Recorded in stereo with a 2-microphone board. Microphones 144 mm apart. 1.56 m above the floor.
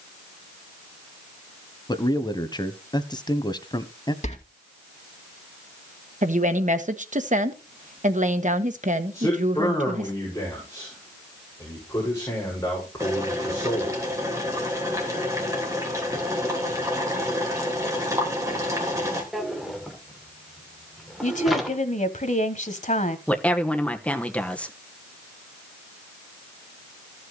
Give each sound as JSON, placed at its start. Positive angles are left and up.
{"t": 1.9, "sound": "a man speaking", "side_deg": 30, "distance_m": 0.9}
{"t": 4.2, "sound": "a door slam", "side_deg": 55, "distance_m": 2.0}
{"t": 6.2, "sound": "a woman speaking", "side_deg": -60, "distance_m": 1.0}
{"t": 9.2, "sound": "a man speaking", "side_deg": 20, "distance_m": 5.0}
{"t": 13.0, "sound": "boiling", "side_deg": -20, "distance_m": 3.0}
{"t": 19.3, "sound": "a drawer", "side_deg": 0, "distance_m": 2.5}
{"t": 21.2, "sound": "a woman speaking", "side_deg": 60, "distance_m": 1.3}
{"t": 23.3, "sound": "a woman speaking", "side_deg": 10, "distance_m": 1.4}